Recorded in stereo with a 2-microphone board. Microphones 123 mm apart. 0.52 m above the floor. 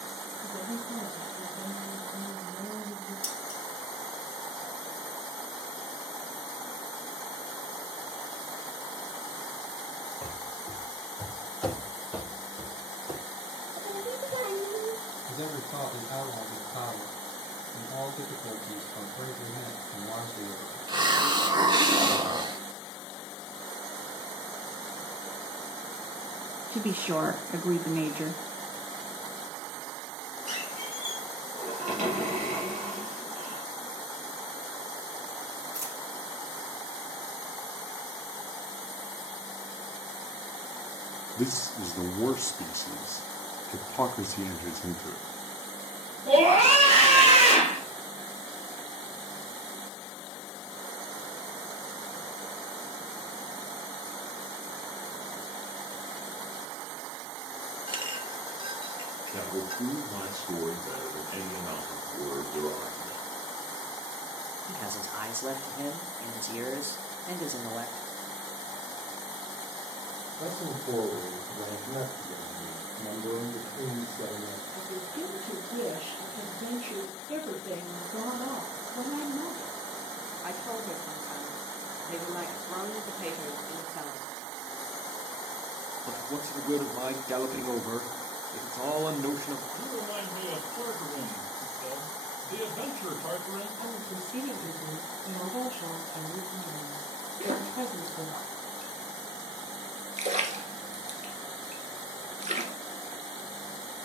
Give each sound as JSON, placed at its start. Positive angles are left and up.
{"t": 0.4, "sound": "a woman speaking", "side_deg": -40, "distance_m": 5.5}
{"t": 3.2, "sound": "dishes clattering", "side_deg": 55, "distance_m": 1.2}
{"t": 10.2, "sound": "running footsteps", "side_deg": 35, "distance_m": 1.9}
{"t": 13.8, "sound": "singing", "side_deg": -50, "distance_m": 0.6}
{"t": 15.3, "sound": "a man speaking", "side_deg": 45, "distance_m": 2.0}
{"t": 20.9, "sound": "a hiss", "side_deg": -35, "distance_m": 0.9}
{"t": 26.7, "sound": "a woman speaking", "side_deg": -15, "distance_m": 0.7}
{"t": 30.5, "sound": "a squeak", "side_deg": -90, "distance_m": 4.5}
{"t": 35.7, "sound": "a dropped coin", "side_deg": -25, "distance_m": 1.5}
{"t": 41.4, "sound": "a man speaking", "side_deg": 20, "distance_m": 0.6}
{"t": 46.2, "sound": "a scream", "side_deg": -60, "distance_m": 5.5}
{"t": 57.9, "sound": "a clink", "side_deg": -40, "distance_m": 1.1}
{"t": 59.3, "sound": "a man speaking", "side_deg": -30, "distance_m": 1.2}
{"t": 64.7, "sound": "a man speaking", "side_deg": -15, "distance_m": 0.8}
{"t": 70.4, "sound": "a man speaking", "side_deg": -55, "distance_m": 3.5}
{"t": 74.7, "sound": "a woman speaking", "side_deg": -65, "distance_m": 4.5}
{"t": 80.4, "sound": "a woman speaking", "side_deg": -10, "distance_m": 1.0}
{"t": 86.1, "sound": "a man speaking", "side_deg": -20, "distance_m": 0.7}
{"t": 89.7, "sound": "a man speaking", "side_deg": -30, "distance_m": 4.0}
{"t": 93.8, "sound": "a woman speaking", "side_deg": -70, "distance_m": 3.5}
{"t": 97.4, "sound": "a splash", "side_deg": -70, "distance_m": 1.3}